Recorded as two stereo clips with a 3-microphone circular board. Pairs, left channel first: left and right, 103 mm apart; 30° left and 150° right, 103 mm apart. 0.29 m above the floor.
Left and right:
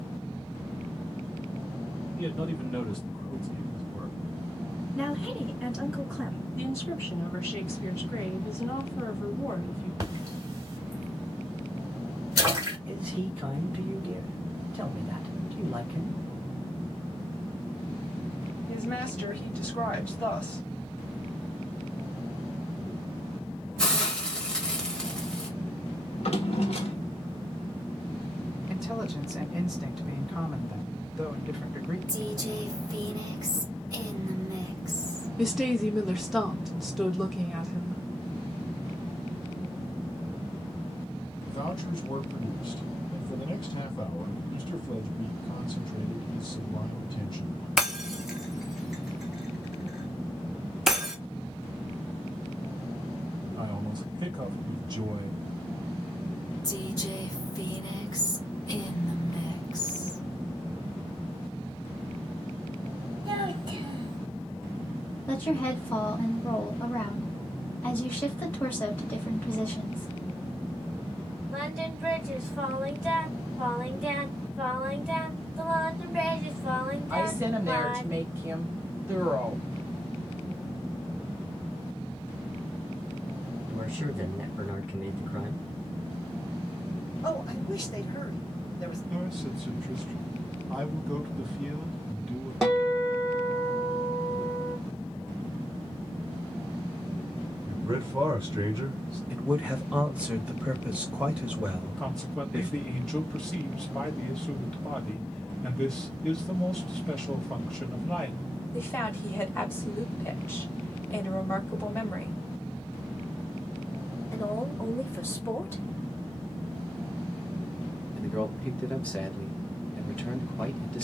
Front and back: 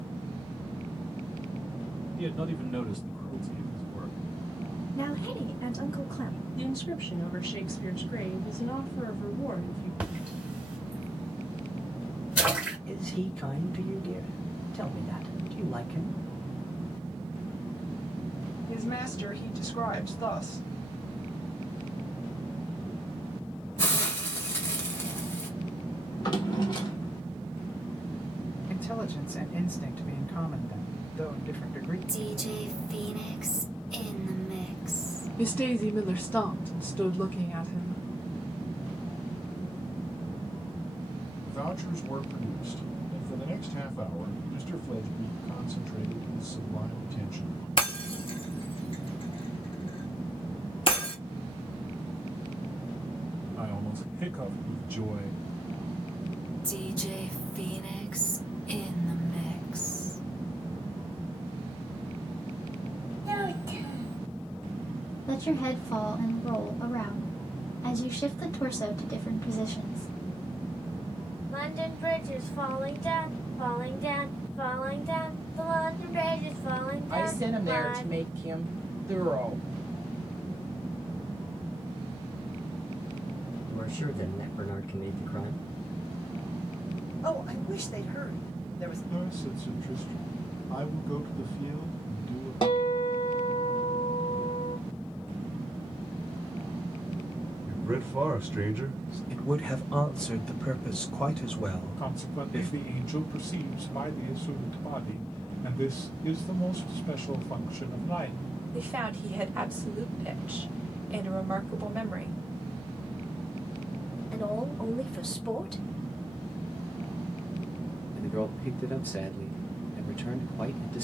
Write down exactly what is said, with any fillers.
He had not even noticed the cruelty of his work. Now Hetty and Uncle Clem. The inscription over Shakespeare's grave is an offer of reward if you... Is he kind to you, dear? Tell me that. Do you like him? His master he describes thus. Intelligence and instinct being common then, though in different degrees. D J Phoenix in the mix. Miss Daisy Miller stopped and stood looking at him. Vouchers were produced, and for the next half hour, Mister Fledgeby concentrated his sublime attention. I almost hiccuped with joy. D J Phoenix in the mix. Let your head fall and roll around as you shift the torso to different positions. London Bridge is falling down, falling down, falling down. The London Bridge is falling down. I sent him there to make him thorough. You are sure that Annette Bernard committed the crime? Oh, I wish they'd heard. There was... No, said Sir Tristram. I will go to the field and do it. You've read far, stranger. It would have answered the purpose quite as well. Consequently, if the angel perceives by the assumed body, and this is the most special function of life. They found he had absolute pitch and a remarkable memory. And all only for sport? And the girl picked it up sadly and returned quite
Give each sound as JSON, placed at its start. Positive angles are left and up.
{"t": 2.2, "sound": "a man speaking", "azimuth_deg": 140, "distance_m": 1.4}
{"t": 5.0, "sound": "a woman speaking", "azimuth_deg": -5, "distance_m": 2.0}
{"t": 6.5, "sound": "a woman speaking", "azimuth_deg": 35, "distance_m": 1.8}
{"t": 10.0, "sound": "a splash", "azimuth_deg": -90, "distance_m": 1.5}
{"t": 12.9, "sound": "a man speaking", "azimuth_deg": -35, "distance_m": 1.1}
{"t": 18.7, "sound": "a woman speaking", "azimuth_deg": 20, "distance_m": 1.8}
{"t": 23.8, "sound": "a hiss", "azimuth_deg": 15, "distance_m": 1.1}
{"t": 26.1, "sound": "a drawer", "azimuth_deg": 75, "distance_m": 0.9}
{"t": 28.7, "sound": "a man speaking", "azimuth_deg": -10, "distance_m": 1.3}
{"t": 32.1, "sound": "a woman speaking", "azimuth_deg": -65, "distance_m": 1.4}
{"t": 35.4, "sound": "a woman speaking", "azimuth_deg": -5, "distance_m": 1.0}
{"t": 41.5, "sound": "a man speaking", "azimuth_deg": 70, "distance_m": 1.9}
{"t": 47.8, "sound": "breaking glass", "azimuth_deg": -5, "distance_m": 0.8}
{"t": 53.5, "sound": "a man speaking", "azimuth_deg": -90, "distance_m": 1.4}
{"t": 56.6, "sound": "a woman speaking", "azimuth_deg": 100, "distance_m": 1.4}
{"t": 63.2, "sound": "a child speaking", "azimuth_deg": -100, "distance_m": 1.5}
{"t": 65.3, "sound": "a woman speaking", "azimuth_deg": 40, "distance_m": 1.2}
{"t": 71.5, "sound": "singing", "azimuth_deg": -10, "distance_m": 1.9}
{"t": 77.1, "sound": "a woman speaking", "azimuth_deg": -135, "distance_m": 1.3}
{"t": 83.7, "sound": "a man speaking", "azimuth_deg": -10, "distance_m": 1.7}
{"t": 87.2, "sound": "a man speaking", "azimuth_deg": 70, "distance_m": 1.8}
{"t": 89.1, "sound": "a man speaking", "azimuth_deg": -5, "distance_m": 1.8}
{"t": 92.6, "sound": "a guitar", "azimuth_deg": 0, "distance_m": 1.1}
{"t": 97.7, "sound": "a man speaking", "azimuth_deg": -115, "distance_m": 1.7}
{"t": 99.3, "sound": "a man speaking", "azimuth_deg": -35, "distance_m": 0.9}
{"t": 102.0, "sound": "a man speaking", "azimuth_deg": 10, "distance_m": 1.2}
{"t": 108.7, "sound": "a woman speaking", "azimuth_deg": 145, "distance_m": 1.2}
{"t": 114.3, "sound": "a woman speaking", "azimuth_deg": 105, "distance_m": 0.9}
{"t": 118.2, "sound": "a man speaking", "azimuth_deg": 40, "distance_m": 0.9}